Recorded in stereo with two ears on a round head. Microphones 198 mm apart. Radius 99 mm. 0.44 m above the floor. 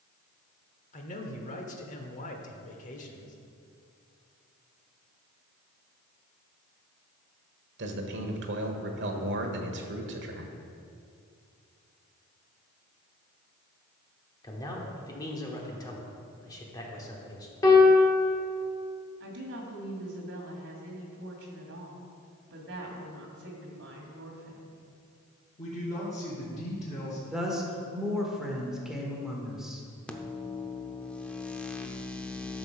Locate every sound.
0.9 s a man speaking: 35° left (ahead or behind), 1.0 m
7.8 s a man speaking: 55° right (ahead or behind), 1.4 m
14.4 s a man speaking: 20° left (ahead or behind), 1.3 m
17.6 s a piano: 15° left (ahead or behind), 1.4 m
19.2 s a woman speaking: 55° right (ahead or behind), 2.5 m
25.6 s a man speaking: 30° left (ahead or behind), 3 m
27.3 s a woman speaking: centre (ahead or behind), 1.5 m
30.1 s a microwave: 5° left (ahead or behind), 0.6 m